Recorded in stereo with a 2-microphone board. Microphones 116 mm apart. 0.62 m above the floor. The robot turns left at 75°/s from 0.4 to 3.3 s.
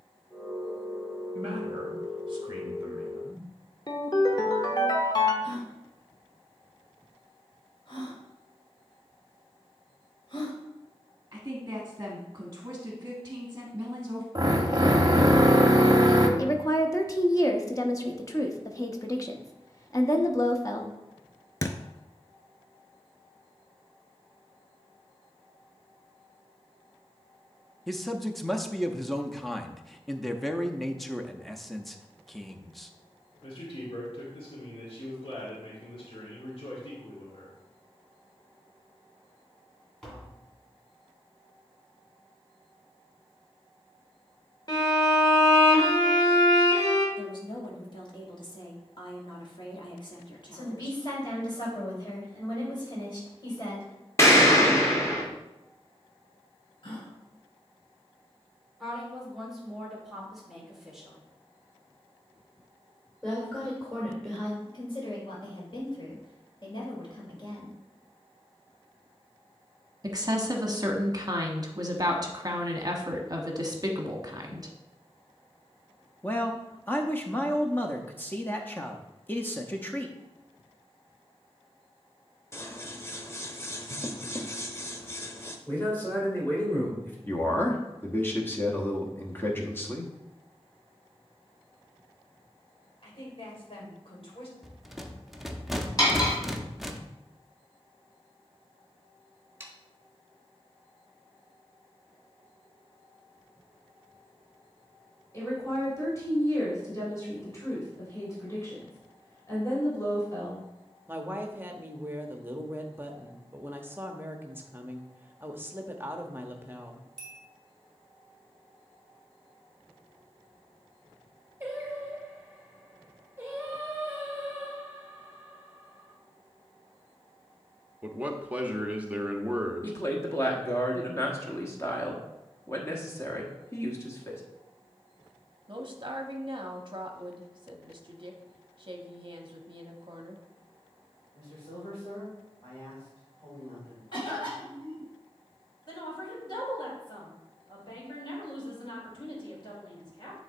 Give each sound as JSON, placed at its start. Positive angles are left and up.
{"t": 1.3, "sound": "a man speaking", "azimuth_deg": -55, "distance_m": 2.5}
{"t": 3.9, "sound": "a ringtone", "side_deg": 40, "distance_m": 0.8}
{"t": 5.4, "sound": "a gasp", "side_deg": 50, "distance_m": 1.6}
{"t": 11.3, "sound": "a woman speaking", "side_deg": -25, "distance_m": 1.1}
{"t": 14.3, "sound": "a drill", "side_deg": -35, "distance_m": 0.8}
{"t": 16.4, "sound": "a woman speaking", "side_deg": 30, "distance_m": 0.8}
{"t": 21.6, "sound": "a thud", "side_deg": 30, "distance_m": 0.6}
{"t": 27.9, "sound": "a man speaking", "side_deg": 0, "distance_m": 0.5}
{"t": 33.4, "sound": "a man speaking", "side_deg": 55, "distance_m": 1.7}
{"t": 40.0, "sound": "tapping", "side_deg": 5, "distance_m": 1.9}
{"t": 44.7, "sound": "a violin", "side_deg": 40, "distance_m": 1.4}
{"t": 47.2, "sound": "a woman speaking", "side_deg": 45, "distance_m": 1.4}
{"t": 50.5, "sound": "a woman speaking", "side_deg": 40, "distance_m": 3.5}
{"t": 54.2, "sound": "an explosion", "side_deg": 25, "distance_m": 1.5}
{"t": 56.8, "sound": "a gasp", "side_deg": 45, "distance_m": 3.5}
{"t": 58.8, "sound": "a woman speaking", "side_deg": 0, "distance_m": 2.0}
{"t": 63.2, "sound": "a woman speaking", "side_deg": 5, "distance_m": 1.7}
{"t": 64.6, "sound": "a woman speaking", "side_deg": 45, "distance_m": 2.5}
{"t": 70.0, "sound": "a woman speaking", "side_deg": -35, "distance_m": 1.0}
{"t": 76.2, "sound": "a man speaking", "side_deg": 15, "distance_m": 0.6}
{"t": 82.5, "sound": "scissors", "side_deg": 25, "distance_m": 0.7}
{"t": 85.7, "sound": "a man speaking", "side_deg": 20, "distance_m": 2.0}
{"t": 87.2, "sound": "a man speaking", "side_deg": 20, "distance_m": 1.0}
{"t": 93.0, "sound": "a woman speaking", "side_deg": 60, "distance_m": 2.5}
{"t": 94.6, "sound": "a rattle", "side_deg": -5, "distance_m": 0.6}
{"t": 96.0, "sound": "cutlery clinking", "side_deg": 35, "distance_m": 2.0}
{"t": 99.6, "sound": "sawing", "side_deg": -20, "distance_m": 1.0}
{"t": 105.3, "sound": "a woman speaking", "side_deg": 25, "distance_m": 3.0}
{"t": 111.1, "sound": "a woman speaking", "side_deg": -20, "distance_m": 0.7}
{"t": 117.2, "sound": "a bell", "side_deg": 5, "distance_m": 1.6}
{"t": 121.6, "sound": "singing", "side_deg": -15, "distance_m": 2.5}
{"t": 128.0, "sound": "a man speaking", "side_deg": -15, "distance_m": 0.7}
{"t": 129.8, "sound": "a woman speaking", "side_deg": 25, "distance_m": 1.2}
{"t": 135.7, "sound": "a woman speaking", "side_deg": -45, "distance_m": 0.7}
{"t": 141.3, "sound": "a man speaking", "side_deg": 35, "distance_m": 3.0}
{"t": 144.1, "sound": "a cough", "side_deg": 45, "distance_m": 3.5}
{"t": 145.9, "sound": "a woman speaking", "side_deg": 45, "distance_m": 3.0}